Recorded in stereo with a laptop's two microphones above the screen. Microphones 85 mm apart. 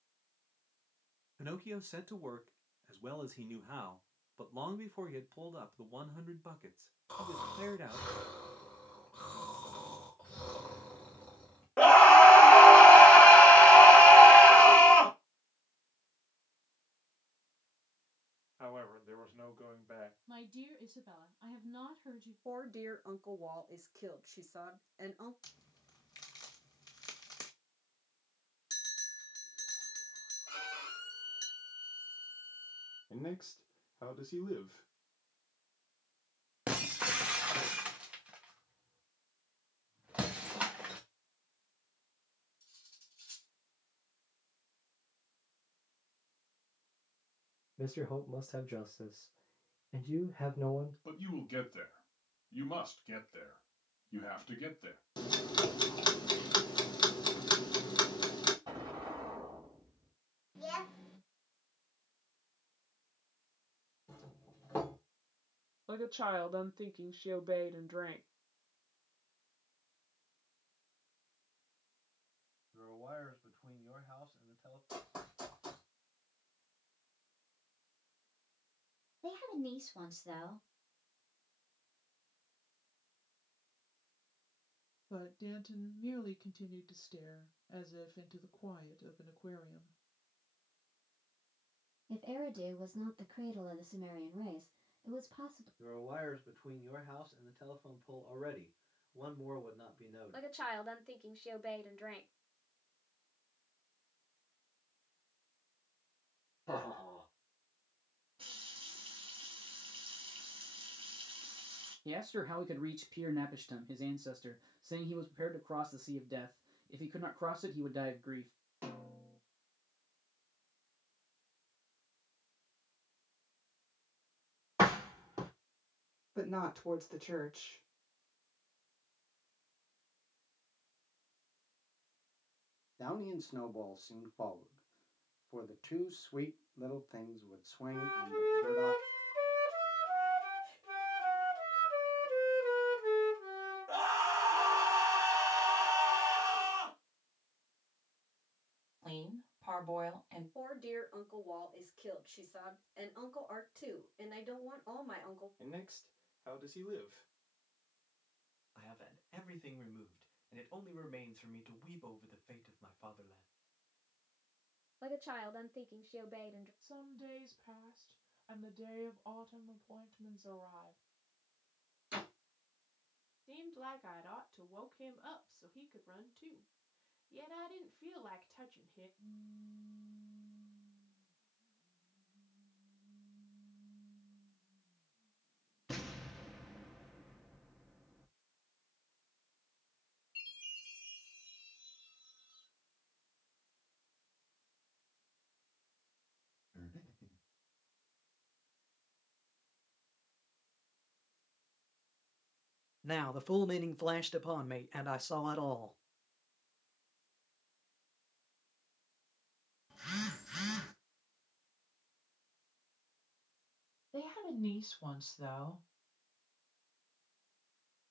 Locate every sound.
1.4 s a man speaking: 25° right (ahead or behind), 0.6 m
7.1 s snoring: 10° left (ahead or behind), 1.4 m
11.8 s a scream: 15° left (ahead or behind), 0.7 m
18.6 s a man speaking: 20° right (ahead or behind), 1.1 m
20.3 s a woman speaking: 60° right (ahead or behind), 1.1 m
22.4 s a woman speaking: 40° right (ahead or behind), 0.6 m
25.4 s a crack: 50° left (ahead or behind), 1.2 m
28.7 s a bell: 50° left (ahead or behind), 1.1 m
30.5 s a violin: 35° right (ahead or behind), 2.5 m
33.1 s a man speaking: 65° left (ahead or behind), 0.6 m
36.7 s breaking glass: 15° right (ahead or behind), 0.6 m
42.6 s cutlery clinking: 30° right (ahead or behind), 2.5 m
47.8 s a man speaking: 15° left (ahead or behind), 0.6 m
51.0 s a man speaking: 60° left (ahead or behind), 1.4 m
55.2 s ticking: 60° left (ahead or behind), 0.8 m
58.7 s an explosion: 55° right (ahead or behind), 2 m
60.5 s a child speaking: 5° left (ahead or behind), 0.8 m
64.1 s a doorbell: 30° left (ahead or behind), 1.3 m
65.9 s a woman speaking: 55° right (ahead or behind), 0.5 m
72.7 s a man speaking: 35° right (ahead or behind), 2.5 m
74.9 s running footsteps: 10° right (ahead or behind), 2.5 m
79.2 s a woman speaking: 35° right (ahead or behind), 2 m
85.1 s a woman speaking: 55° left (ahead or behind), 0.9 m
92.1 s a woman speaking: 70° right (ahead or behind), 1.5 m
95.8 s a man speaking: 25° right (ahead or behind), 2.5 m
100.3 s a woman speaking: 5° left (ahead or behind), 1.2 m
106.7 s laughter: 40° left (ahead or behind), 1.0 m
108.4 s a running tap: 85° right, 1.2 m
112.0 s a man speaking: 50° right (ahead or behind), 0.6 m
118.8 s a snare drum: 30° right (ahead or behind), 1.3 m
124.8 s a door slam: 35° right (ahead or behind), 2.5 m
126.3 s a woman speaking: centre (ahead or behind), 1.5 m
133.0 s a man speaking: 40° left (ahead or behind), 1.1 m
137.9 s a flute: 40° right (ahead or behind), 1.5 m
143.9 s a scream: 35° right (ahead or behind), 0.8 m
149.0 s a woman speaking: 20° right (ahead or behind), 2.5 m
150.6 s a woman speaking: 15° right (ahead or behind), 2.5 m
155.6 s a man speaking: 20° right (ahead or behind), 1.4 m
158.8 s a man speaking: 15° left (ahead or behind), 1.5 m
165.0 s a woman speaking: 20° right (ahead or behind), 0.5 m
166.8 s a woman speaking: 65° right (ahead or behind), 1.7 m
172.1 s a door slam: 15° right (ahead or behind), 1.9 m
173.5 s a woman speaking: centre (ahead or behind), 1.2 m
179.2 s a pop: 25° right (ahead or behind), 2 m
185.9 s an explosion: centre (ahead or behind), 0.8 m
190.3 s a chime: 20° right (ahead or behind), 1.7 m
196.7 s breathing: 25° left (ahead or behind), 0.9 m
203.0 s a man speaking: centre (ahead or behind), 0.6 m
209.9 s a phone buzzing: 5° right (ahead or behind), 0.6 m
214.1 s a woman speaking: 70° left (ahead or behind), 1.4 m